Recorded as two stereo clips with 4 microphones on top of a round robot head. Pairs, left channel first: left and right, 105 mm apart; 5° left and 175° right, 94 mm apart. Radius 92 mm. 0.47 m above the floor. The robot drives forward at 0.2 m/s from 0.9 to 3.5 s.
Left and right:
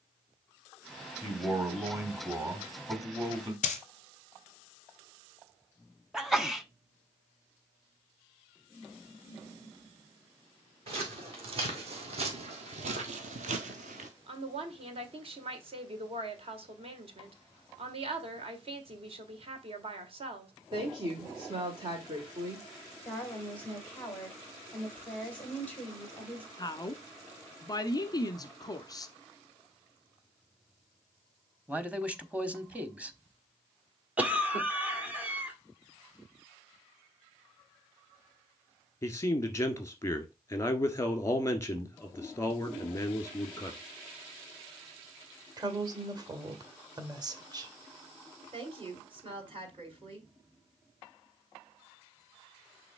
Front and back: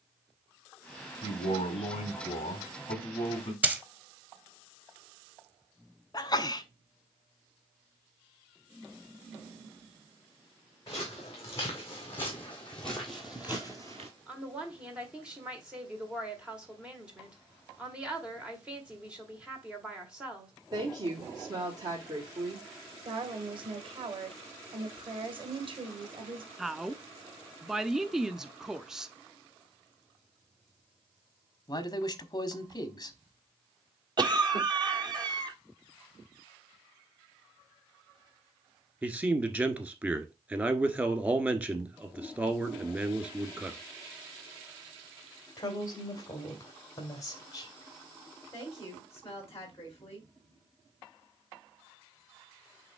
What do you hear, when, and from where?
1.2 s a man speaking: 30° right, 3 m; by 3.5 s 35° right, 2.5 m
3.6 s a dropped coin: 115° left, 0.6 m
6.1 s a sneeze: 5° right, 1.2 m
10.9 s footsteps: 60° right, 2.5 m; by 14.1 s 125° right, 0.7 m
14.3 s a woman speaking: 95° right, 1.6 m
20.7 s a woman speaking: 130° right, 1.5 m
23.1 s a woman speaking: 165° left, 1.8 m
26.6 s a woman speaking: 105° left, 0.9 m
31.7 s a man speaking: 15° right, 1.2 m
34.2 s a cough: 160° right, 1.3 m
39.0 s a man speaking: 130° left, 1.6 m
45.6 s a woman speaking: 45° right, 1.7 m
48.5 s a woman speaking: 55° right, 3.5 m